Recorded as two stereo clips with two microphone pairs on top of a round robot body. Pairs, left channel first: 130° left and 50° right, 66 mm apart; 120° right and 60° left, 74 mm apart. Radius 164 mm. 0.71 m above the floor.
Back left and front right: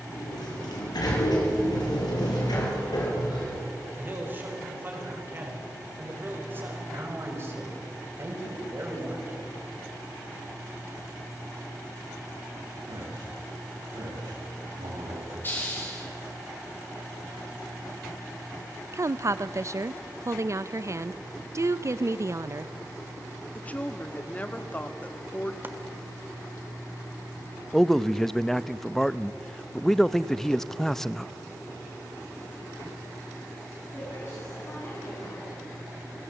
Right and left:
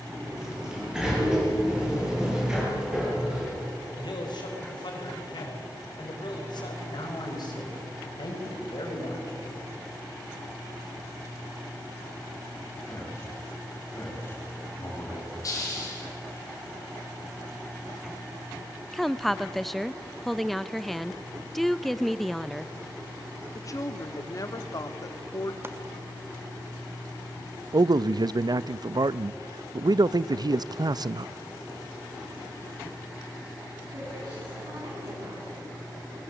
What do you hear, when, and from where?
0.1 s a sliding door: 140° left, 6 m
4.0 s a man speaking: 110° right, 5 m
6.8 s a man speaking: 100° right, 6.5 m
12.9 s a man speaking: 60° right, 7 m
15.4 s a hiss: 170° right, 5 m
18.9 s a woman speaking: 30° right, 0.9 m
23.6 s a woman speaking: 165° right, 1.8 m
25.6 s chopping: 10° left, 2 m
27.7 s a man speaking: 50° left, 0.7 m
33.9 s a woman speaking: 85° left, 7 m